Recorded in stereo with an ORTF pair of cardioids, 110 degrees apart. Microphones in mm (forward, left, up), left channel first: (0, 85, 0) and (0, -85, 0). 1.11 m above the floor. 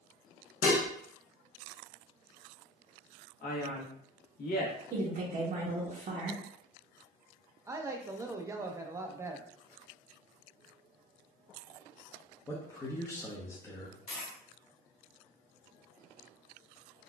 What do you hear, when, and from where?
0.6 s dishes clattering: 50° left, 0.9 m
3.4 s a man speaking: 55° left, 1.1 m
4.9 s a woman speaking: 55° right, 0.9 m
7.7 s a woman speaking: 15° right, 0.6 m
12.5 s a man speaking: 15° left, 0.8 m
14.1 s a dropped coin: 35° left, 1.8 m